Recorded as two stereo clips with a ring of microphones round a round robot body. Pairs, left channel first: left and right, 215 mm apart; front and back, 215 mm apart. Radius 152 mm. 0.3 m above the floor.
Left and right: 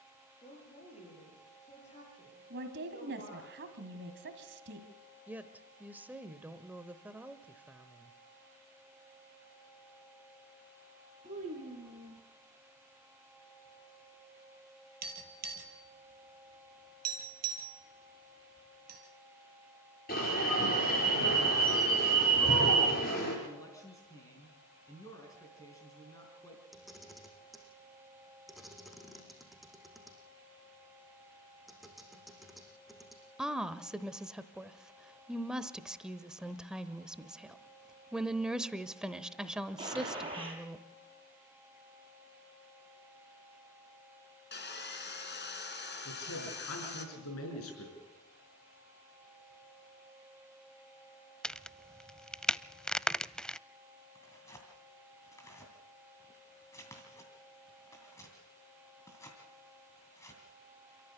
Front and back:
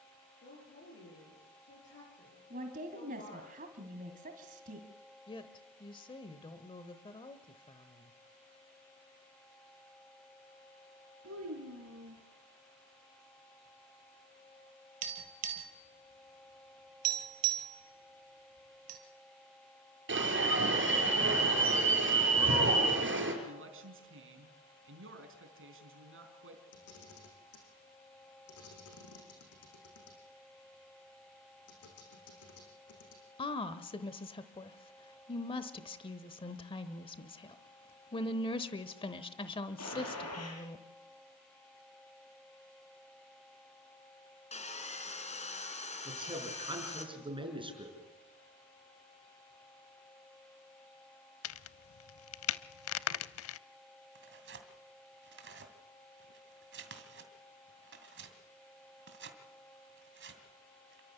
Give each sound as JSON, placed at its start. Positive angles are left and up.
{"t": 0.4, "sound": "a woman speaking", "azimuth_deg": 30, "distance_m": 8.5}
{"t": 2.5, "sound": "a woman speaking", "azimuth_deg": -125, "distance_m": 2.0}
{"t": 5.3, "sound": "a woman speaking", "azimuth_deg": -20, "distance_m": 1.0}
{"t": 11.2, "sound": "a child speaking", "azimuth_deg": -160, "distance_m": 2.5}
{"t": 15.0, "sound": "tapping", "azimuth_deg": -150, "distance_m": 1.7}
{"t": 20.1, "sound": "an alarm", "azimuth_deg": 150, "distance_m": 6.0}
{"t": 23.4, "sound": "a man speaking", "azimuth_deg": 170, "distance_m": 4.0}
{"t": 26.7, "sound": "a camera shutter", "azimuth_deg": 0, "distance_m": 5.0}
{"t": 33.4, "sound": "a woman speaking", "azimuth_deg": -10, "distance_m": 0.9}
{"t": 39.8, "sound": "a gunshot", "azimuth_deg": -25, "distance_m": 7.5}
{"t": 44.5, "sound": "sawing", "azimuth_deg": 55, "distance_m": 3.0}
{"t": 46.0, "sound": "a man speaking", "azimuth_deg": 115, "distance_m": 5.0}
{"t": 51.4, "sound": "a crack", "azimuth_deg": 5, "distance_m": 0.5}
{"t": 54.1, "sound": "tearing paper", "azimuth_deg": 170, "distance_m": 2.5}